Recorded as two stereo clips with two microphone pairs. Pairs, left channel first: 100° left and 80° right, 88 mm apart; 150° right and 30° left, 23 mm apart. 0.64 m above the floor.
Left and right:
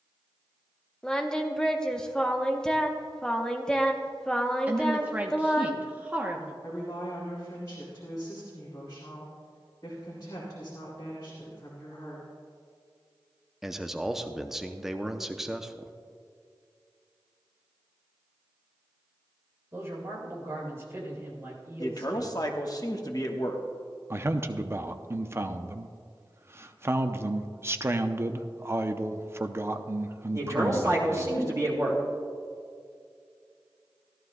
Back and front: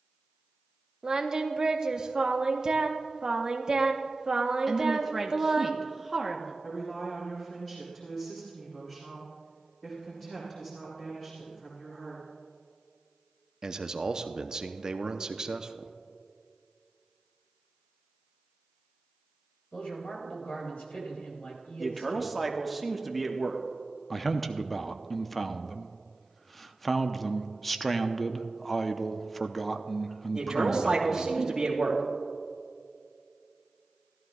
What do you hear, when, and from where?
1.0 s singing: 20° left, 0.8 m
4.7 s a woman speaking: 50° right, 0.8 m
6.6 s a woman speaking: 140° left, 2.5 m
13.6 s a man speaking: straight ahead, 0.6 m
19.7 s a man speaking: 140° right, 3.5 m
21.8 s a man speaking: 115° left, 1.0 m
24.1 s a man speaking: 70° right, 0.6 m
30.3 s a man speaking: 30° right, 2 m